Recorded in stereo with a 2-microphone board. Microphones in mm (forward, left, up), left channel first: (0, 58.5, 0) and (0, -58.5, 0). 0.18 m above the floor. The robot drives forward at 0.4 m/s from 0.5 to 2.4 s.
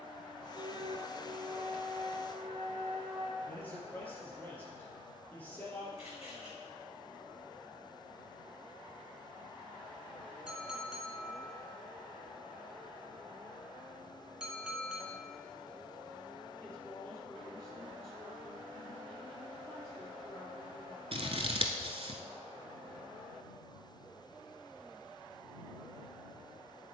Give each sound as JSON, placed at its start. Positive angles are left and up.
{"t": 0.5, "sound": "a flute", "side_deg": -75, "distance_m": 3.0}
{"t": 3.5, "sound": "a man speaking", "side_deg": 15, "distance_m": 4.5}
{"t": 6.0, "sound": "a camera shutter", "side_deg": 55, "distance_m": 5.5}
{"t": 10.5, "sound": "a clink", "side_deg": -5, "distance_m": 1.6}
{"t": 16.6, "sound": "a woman speaking", "side_deg": 20, "distance_m": 3.0}
{"t": 21.1, "sound": "scissors", "side_deg": -55, "distance_m": 1.0}